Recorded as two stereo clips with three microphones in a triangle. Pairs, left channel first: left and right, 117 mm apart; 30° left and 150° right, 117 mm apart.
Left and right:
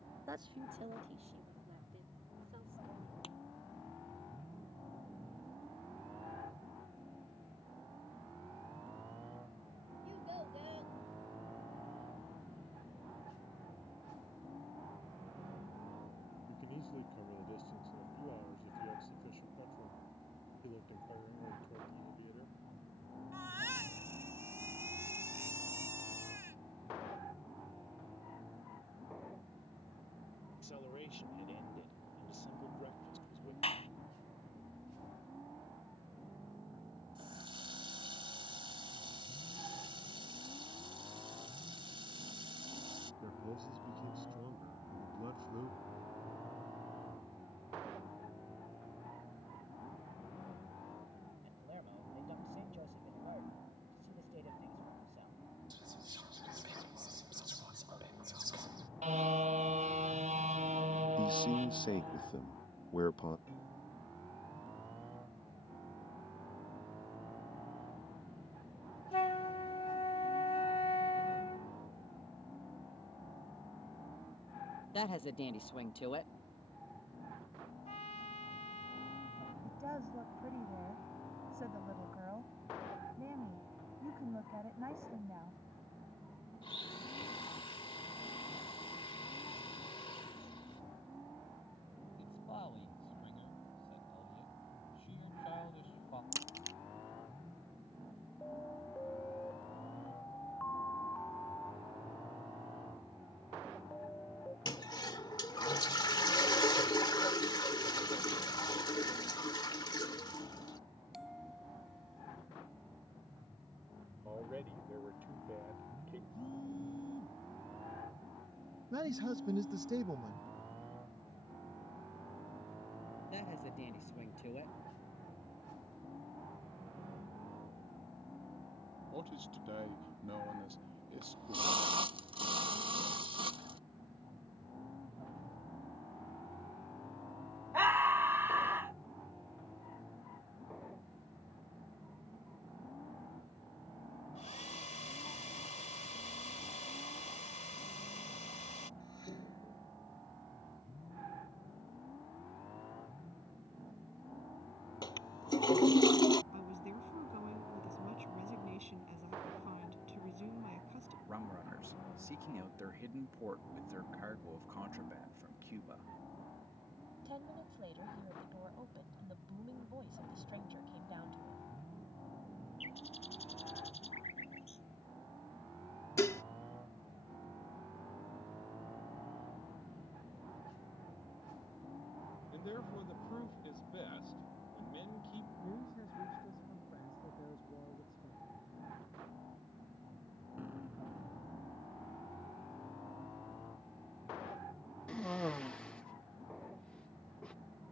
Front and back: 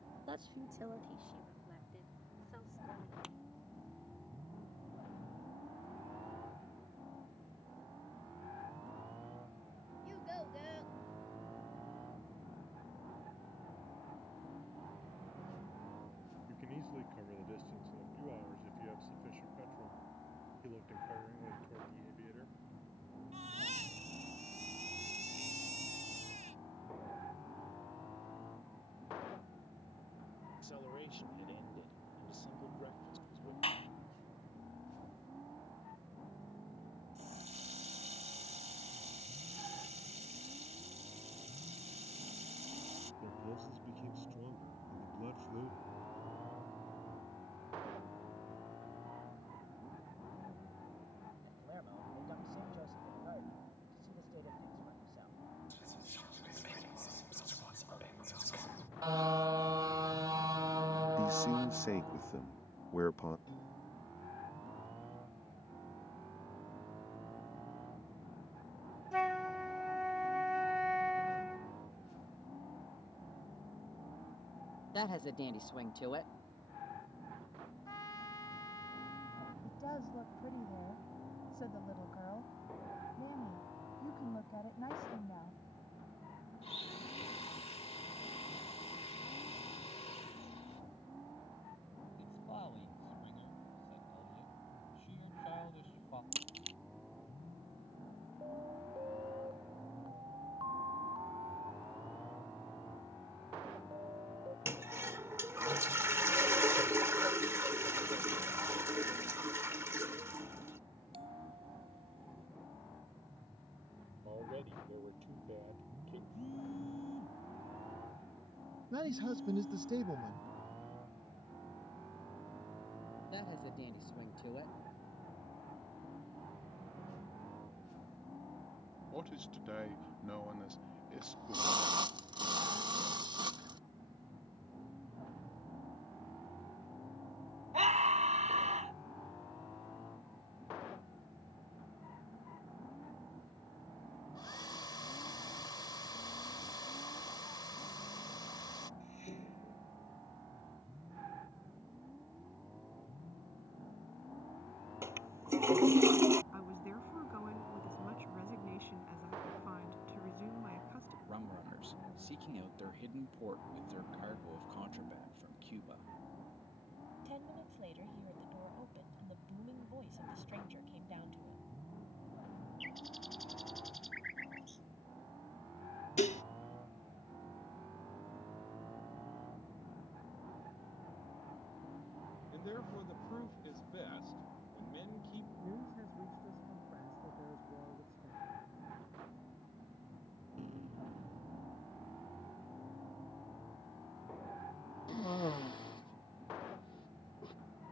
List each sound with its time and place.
0.3 s a woman speaking: 150° right; by 3.1 s 55° right
3.2 s crushing: 125° left
10.1 s a child speaking: 55° right
16.5 s a man speaking: 130° left
23.3 s a baby crying: 160° right
30.6 s a man speaking: 65° left
33.6 s a clap: 60° left
37.1 s a running tap: 130° right
43.2 s a man speaking: 135° right
51.4 s a man speaking: 100° right
55.7 s whispering: 40° right
59.0 s a car horn: 90° right
61.2 s a man speaking: 85° left
63.5 s a piano: 20° right
69.1 s a flute: 125° left
74.9 s a woman speaking: 70° left
77.8 s a trumpet: 85° left
79.6 s a woman speaking: 25° right
86.6 s a blender: 55° left
92.2 s a man speaking: 55° left
96.3 s a crack: 150° right
98.4 s an alarm: 165° left
104.7 s a toilet flushing: 145° left
111.1 s a bell: 175° right
114.2 s a man speaking: 165° right
116.3 s a phone buzzing: 45° left
118.9 s a man speaking: 125° right
123.3 s a woman speaking: 75° left
129.1 s a man speaking: 70° right
131.2 s a splash: 110° right
137.7 s a scream: 160° right
144.3 s a hair dryer: 85° left
149.0 s dishes clattering: 35° left
155.0 s a toilet flushing: 145° left
156.5 s a woman speaking: 80° right
161.3 s a man speaking: 150° right
167.2 s a woman speaking: 135° right
172.8 s a bird: 120° left
176.2 s dishes clattering: 25° left
182.5 s a man speaking: 65° left
185.6 s a man speaking: 145° left
190.6 s an explosion: 165° right
195.1 s a cough: 15° left